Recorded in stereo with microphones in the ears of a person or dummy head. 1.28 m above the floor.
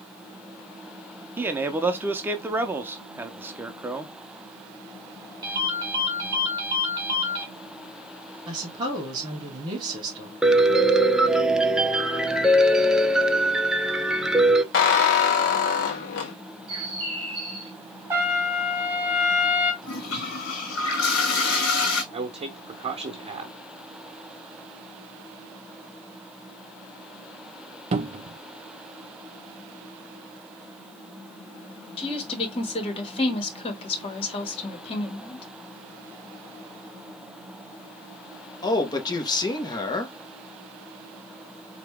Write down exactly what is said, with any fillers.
He enabled us to escape the rebels, added the Scarecrow. I suppose under the new system. I will take the precautions path. She used to be considered a famous cook as far as Helston opinion went. Oh, but you've seen her.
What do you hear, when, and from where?
1.4 s a man speaking: 15° right (ahead or behind), 0.5 m
5.4 s a ringtone: 25° right (ahead or behind), 2 m
8.5 s a woman speaking: 25° right (ahead or behind), 2 m
10.4 s a piano: centre (ahead or behind), 0.6 m
14.7 s a squeak: 45° left (ahead or behind), 0.5 m
16.7 s a bird: 25° right (ahead or behind), 2.5 m
18.1 s a trumpet: 15° right (ahead or behind), 0.9 m
19.8 s a toilet flushing: 85° left, 1.7 m
22.1 s a man speaking: 30° right (ahead or behind), 0.7 m
27.9 s a cupboard door: 35° right (ahead or behind), 0.6 m
32.0 s a woman speaking: 35° left (ahead or behind), 2.0 m
38.6 s a man speaking: 25° left (ahead or behind), 1.6 m